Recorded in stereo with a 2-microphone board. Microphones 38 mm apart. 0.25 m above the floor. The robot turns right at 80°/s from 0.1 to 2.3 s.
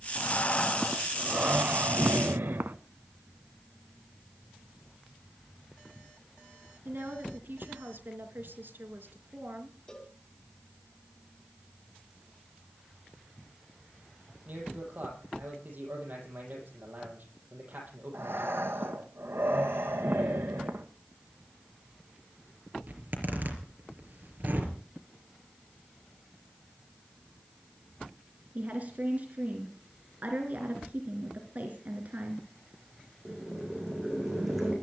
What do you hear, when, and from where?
0.1 s breathing: 115° left, 0.8 m; by 2.8 s 75° right, 0.8 m
6.8 s a woman speaking: 60° right (ahead or behind), 4 m
9.9 s a cowbell: 20° left (ahead or behind), 2.5 m
14.4 s a man speaking: 45° right (ahead or behind), 9 m
18.1 s breathing: 80° right, 2.5 m
22.9 s a zipper: 45° right (ahead or behind), 4.5 m
28.6 s a woman speaking: 40° right (ahead or behind), 3 m
33.2 s boiling: 5° right (ahead or behind), 5.5 m